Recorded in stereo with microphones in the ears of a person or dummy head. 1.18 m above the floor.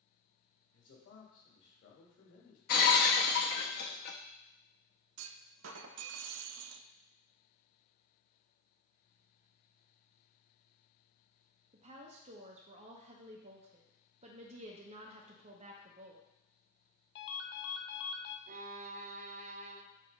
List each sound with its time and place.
0.7 s a man speaking: 70° left (ahead or behind), 1.9 m
2.7 s breaking glass: 55° left (ahead or behind), 0.7 m
5.2 s a clunk: 75° right (ahead or behind), 0.6 m
11.7 s a woman speaking: 35° right (ahead or behind), 0.8 m
17.1 s a ringtone: 75° left (ahead or behind), 0.6 m
18.5 s a violin: 45° right (ahead or behind), 0.7 m